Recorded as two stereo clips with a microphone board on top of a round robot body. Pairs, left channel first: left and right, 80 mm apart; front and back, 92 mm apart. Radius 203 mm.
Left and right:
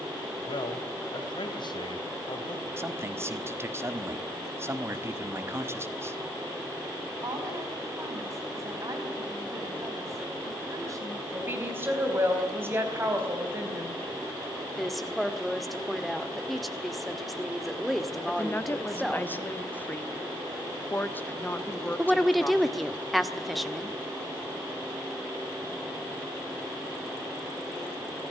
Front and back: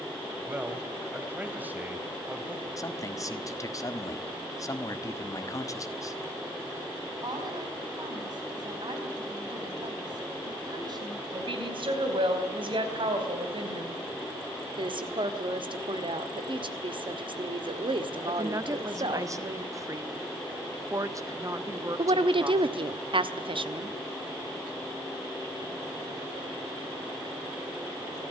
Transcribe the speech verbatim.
Well, I've tried to say, I'll help. Something seemed to tick suddenly, somewhere deep in my consciousness. All I can promise is that I will give you good advice. I promise you. Obedience to her will was yet powerful within him. It is superfluous to point out that each of these subjects needs at least a volume to itself. The nugget was an isolated freak. Cords could not be worked. But what are we to do with you? Asked the fisherman.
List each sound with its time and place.
0.5 s a man speaking: 110° left, 3 m
2.8 s a man speaking: 40° right, 1.8 m
7.2 s a woman speaking: 140° right, 4.5 m
11.3 s a woman speaking: 155° right, 4 m
14.8 s a woman speaking: straight behind, 2.0 m
18.3 s a woman speaking: 145° left, 1.6 m
22.0 s a woman speaking: straight behind, 1.3 m